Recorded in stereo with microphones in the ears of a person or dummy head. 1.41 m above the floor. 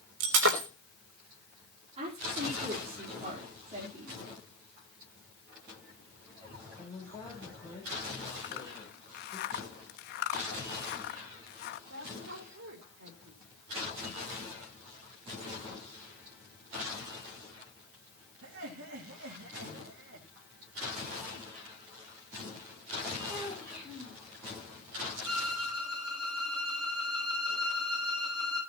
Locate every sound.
0.2 s breaking glass: 75° right (ahead or behind), 3.5 m
2.0 s a woman speaking: 40° right (ahead or behind), 4 m
6.8 s a woman speaking: 20° left (ahead or behind), 7 m
8.4 s a zipper: 55° left (ahead or behind), 1.0 m
11.9 s a woman speaking: 75° right (ahead or behind), 3.5 m
18.4 s laughter: 70° right (ahead or behind), 3 m
23.3 s a child speaking: 10° right (ahead or behind), 8 m
25.2 s a violin: 10° right (ahead or behind), 9 m